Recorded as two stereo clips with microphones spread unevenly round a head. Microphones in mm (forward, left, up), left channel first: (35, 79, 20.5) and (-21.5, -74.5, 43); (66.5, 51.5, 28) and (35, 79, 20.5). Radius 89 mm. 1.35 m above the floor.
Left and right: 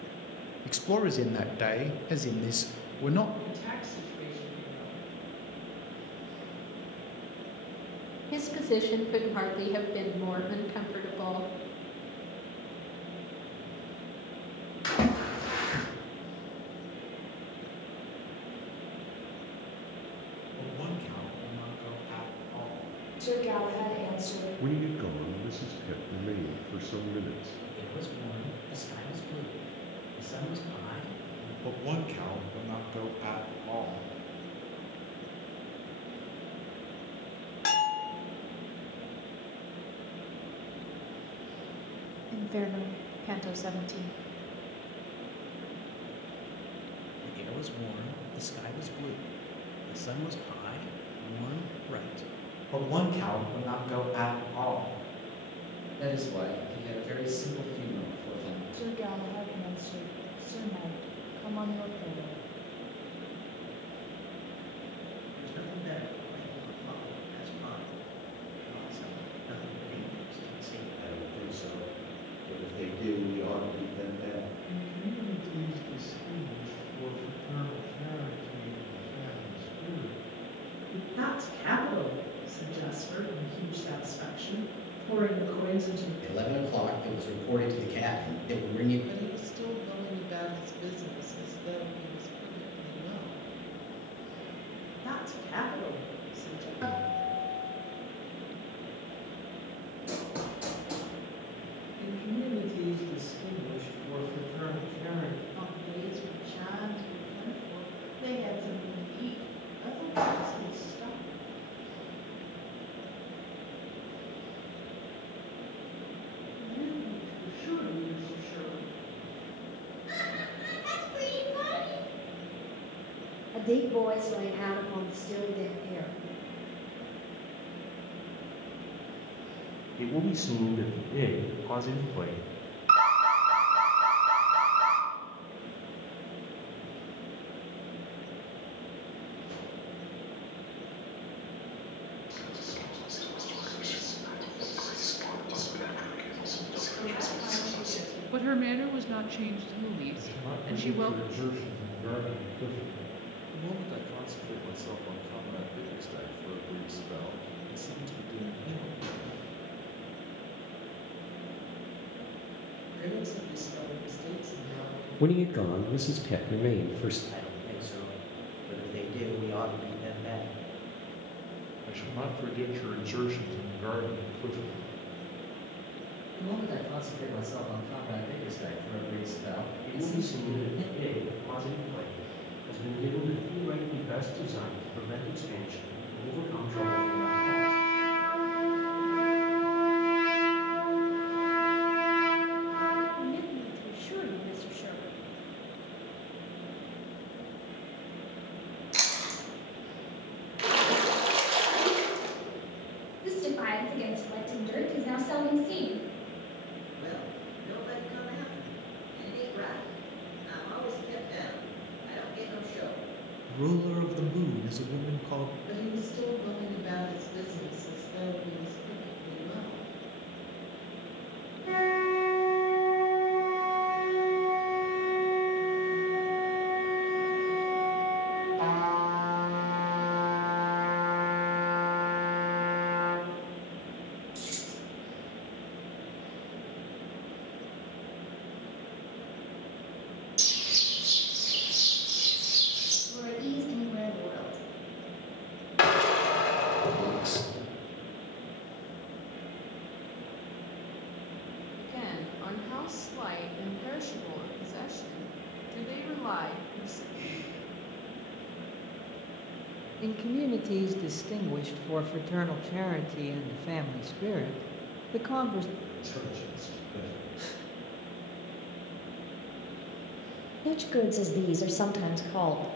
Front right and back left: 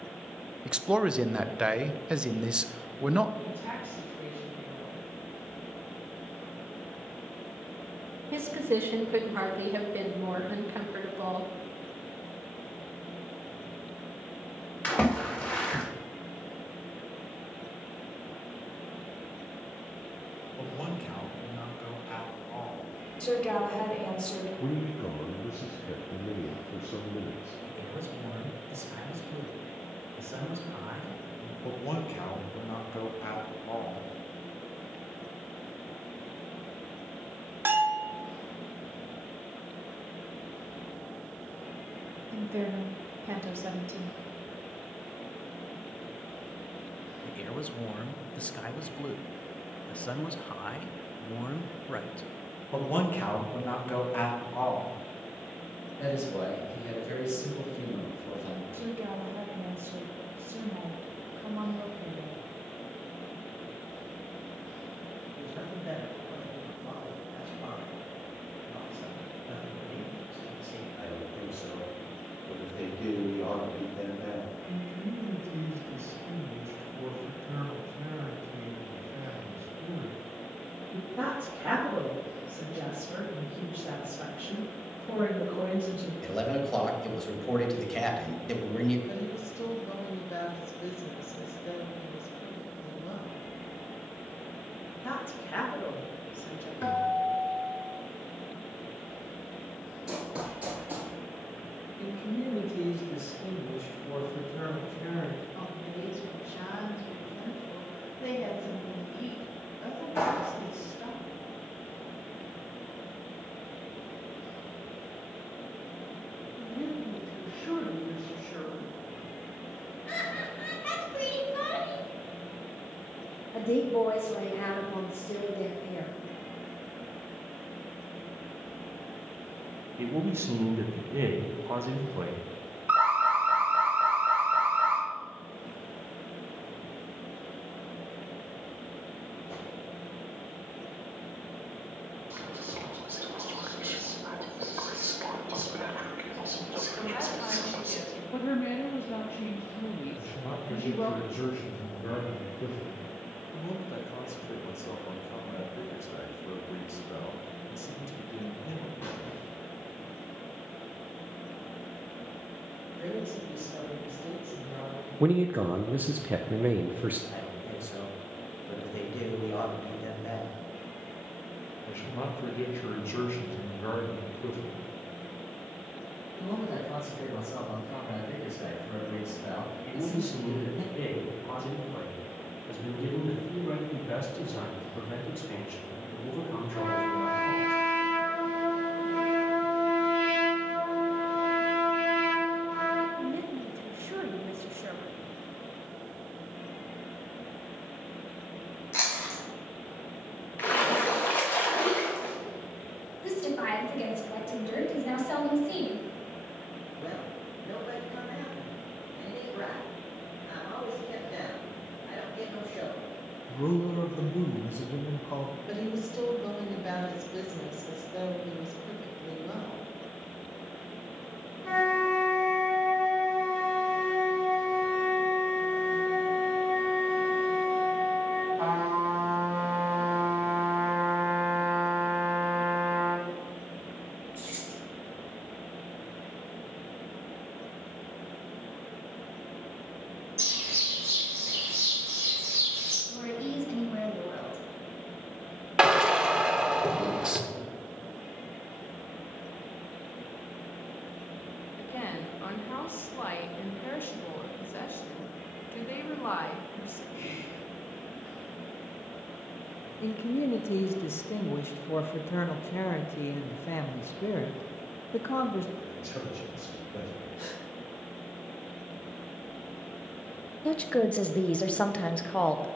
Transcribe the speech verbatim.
Explorers in that day, as in this, were not in tax situation anymore. His position could hardly have been more uncomfortable. But one cow will not go at all. Sir Galahad answered, "We be gone, this is kept remaining for some minutes." The air was warm, the sky was blue, the sun was high, but one cow will not go at all. Inferno, Canto seventeen. The air was warm, the sky was blue, the sun was high, warm, bright, but one cow would not go at all. That is why he had a very simple funeral for them. Sir Galahad answered, "Sir Knight, come on your way." There's nothing better for a human follower, that's fine. Not something, nothing dangerous to be seen. I don't think so. But if they do, we ought to beat them back. Community is distinguished for fraternal charity and family spirit. That's capital, said Jasper in huge satisfaction, pouring the coins into the... At eleven o'clock, it was reported to the captain that we were near... But he was still going about his business as though he was perfectly well. That's capital, said Jasper. In communities distinguished for fraternal charity. On days when chimes were plentiful, they had something to eat. Otherwise, they'd stop. You need to assure me, Mister Sherman. That's pretty funny. A deep voice rang out upon the still damp air. It will be seen that the egg deposited play. But her manner was not changed wholly, and she welcomed exertion from the garden of Clifford. The moment I concentrate myself on Comrade Bickerstaff for a brief spell, it seems to begin him. Critics have discovered mistakes in the art. When he had gone, Missus Peck remained for... I don't think so, but if they do, we ought to beat them back. I shall not forget your exertions in the garden of Clifford. The moment I concentrate myself on Comrade Bickerstaff for a brief spell, it will be seen that the egg deposited play has been given the theoretically best design to prevent expansion and overcome trouble from without fault. Permit me to assure you, Mister Sherwood. This defiance against collecting dirt is now seldom seen. Well, nobody come after me, and it ain't right. I'm always kept down. I don't get no show. The ruler of the moon is a woman called... But he was still going about his business as though he was perfectly well. On how slight and perishable a possession do they rely? In communities distinguished for fraternal charity and the family spirit, the converse intelligence is better. Such goods as these are sometimes called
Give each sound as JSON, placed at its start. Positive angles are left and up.
{"t": 0.7, "sound": "a man speaking", "azimuth_deg": 80, "distance_m": 0.6}
{"t": 3.4, "sound": "a woman speaking", "azimuth_deg": -110, "distance_m": 3.0}
{"t": 8.3, "sound": "a woman speaking", "azimuth_deg": 140, "distance_m": 1.1}
{"t": 14.8, "sound": "a splash", "azimuth_deg": 5, "distance_m": 2.5}
{"t": 20.6, "sound": "a man speaking", "azimuth_deg": 20, "distance_m": 2.5}
{"t": 23.2, "sound": "a woman speaking", "azimuth_deg": 20, "distance_m": 2.5}
{"t": 24.6, "sound": "a man speaking", "azimuth_deg": -85, "distance_m": 0.5}
{"t": 27.6, "sound": "a man speaking", "azimuth_deg": 130, "distance_m": 1.5}
{"t": 31.6, "sound": "a man speaking", "azimuth_deg": -60, "distance_m": 1.0}
{"t": 37.6, "sound": "a bell", "azimuth_deg": 105, "distance_m": 1.0}
{"t": 42.3, "sound": "a woman speaking", "azimuth_deg": 175, "distance_m": 0.6}
{"t": 47.2, "sound": "a man speaking", "azimuth_deg": 15, "distance_m": 0.7}
{"t": 52.7, "sound": "a man speaking", "azimuth_deg": 0, "distance_m": 1.8}
{"t": 56.0, "sound": "a man speaking", "azimuth_deg": -25, "distance_m": 3.0}
{"t": 58.7, "sound": "a woman speaking", "azimuth_deg": 170, "distance_m": 1.2}
{"t": 65.3, "sound": "a man speaking", "azimuth_deg": -130, "distance_m": 2.0}
{"t": 71.0, "sound": "a man speaking", "azimuth_deg": -60, "distance_m": 4.0}
{"t": 74.7, "sound": "a man speaking", "azimuth_deg": 135, "distance_m": 1.8}
{"t": 81.2, "sound": "a woman speaking", "azimuth_deg": -110, "distance_m": 3.0}
{"t": 86.2, "sound": "a man speaking", "azimuth_deg": 40, "distance_m": 2.0}
{"t": 89.1, "sound": "a woman speaking", "azimuth_deg": -65, "distance_m": 1.2}
{"t": 95.0, "sound": "a woman speaking", "azimuth_deg": 0, "distance_m": 2.5}
{"t": 96.8, "sound": "a guitar", "azimuth_deg": -40, "distance_m": 1.5}
{"t": 100.1, "sound": "running footsteps", "azimuth_deg": -140, "distance_m": 1.4}
{"t": 102.0, "sound": "a man speaking", "azimuth_deg": -35, "distance_m": 3.0}
{"t": 105.5, "sound": "a woman speaking", "azimuth_deg": -50, "distance_m": 2.0}
{"t": 110.2, "sound": "a clap", "azimuth_deg": -25, "distance_m": 4.5}
{"t": 116.6, "sound": "a woman speaking", "azimuth_deg": 30, "distance_m": 1.8}
{"t": 120.1, "sound": "laughter", "azimuth_deg": 0, "distance_m": 3.5}
{"t": 123.5, "sound": "a woman speaking", "azimuth_deg": -15, "distance_m": 1.0}
{"t": 130.0, "sound": "a man speaking", "azimuth_deg": 140, "distance_m": 1.0}
{"t": 132.9, "sound": "an alarm", "azimuth_deg": -155, "distance_m": 0.9}
{"t": 139.5, "sound": "a whoosh", "azimuth_deg": -90, "distance_m": 2.5}
{"t": 142.3, "sound": "whispering", "azimuth_deg": 110, "distance_m": 0.6}
{"t": 147.0, "sound": "a woman speaking", "azimuth_deg": 15, "distance_m": 3.0}
{"t": 148.3, "sound": "a woman speaking", "azimuth_deg": -90, "distance_m": 0.5}
{"t": 150.2, "sound": "a man speaking", "azimuth_deg": -35, "distance_m": 1.2}
{"t": 153.5, "sound": "a man speaking", "azimuth_deg": -50, "distance_m": 1.1}
{"t": 159.0, "sound": "a squeak", "azimuth_deg": -60, "distance_m": 1.6}
{"t": 163.0, "sound": "a woman speaking", "azimuth_deg": -145, "distance_m": 2.5}
{"t": 165.2, "sound": "a man speaking", "azimuth_deg": 105, "distance_m": 0.5}
{"t": 167.3, "sound": "a man speaking", "azimuth_deg": -30, "distance_m": 1.7}
{"t": 171.9, "sound": "a man speaking", "azimuth_deg": -20, "distance_m": 1.5}
{"t": 176.4, "sound": "a man speaking", "azimuth_deg": -40, "distance_m": 3.0}
{"t": 179.8, "sound": "a man speaking", "azimuth_deg": -5, "distance_m": 4.0}
{"t": 186.7, "sound": "a trumpet", "azimuth_deg": -20, "distance_m": 3.5}
{"t": 193.2, "sound": "a woman speaking", "azimuth_deg": 125, "distance_m": 1.1}
{"t": 198.9, "sound": "chewing", "azimuth_deg": -60, "distance_m": 1.6}
{"t": 200.6, "sound": "a splash", "azimuth_deg": -65, "distance_m": 0.8}
{"t": 203.2, "sound": "a woman speaking", "azimuth_deg": -15, "distance_m": 4.5}
{"t": 206.9, "sound": "a man speaking", "azimuth_deg": -80, "distance_m": 3.0}
{"t": 213.5, "sound": "a man speaking", "azimuth_deg": -85, "distance_m": 0.9}
{"t": 215.7, "sound": "a woman speaking", "azimuth_deg": 50, "distance_m": 1.5}
{"t": 221.6, "sound": "a flute", "azimuth_deg": 20, "distance_m": 4.5}
{"t": 228.6, "sound": "a trumpet", "azimuth_deg": -160, "distance_m": 1.4}
{"t": 234.3, "sound": "keys jangling", "azimuth_deg": -115, "distance_m": 2.5}
{"t": 240.4, "sound": "a bird", "azimuth_deg": -155, "distance_m": 2.0}
{"t": 243.1, "sound": "a woman speaking", "azimuth_deg": 0, "distance_m": 2.0}
{"t": 245.8, "sound": "a drill", "azimuth_deg": 70, "distance_m": 1.3}
{"t": 251.8, "sound": "a woman speaking", "azimuth_deg": -5, "distance_m": 1.2}
{"t": 257.1, "sound": "whispering", "azimuth_deg": -35, "distance_m": 0.8}
{"t": 260.0, "sound": "a man speaking", "azimuth_deg": -25, "distance_m": 0.5}
{"t": 265.8, "sound": "a man speaking", "azimuth_deg": -45, "distance_m": 4.5}
{"t": 267.4, "sound": "a gasp", "azimuth_deg": -75, "distance_m": 3.5}
{"t": 270.6, "sound": "a woman speaking", "azimuth_deg": 25, "distance_m": 0.9}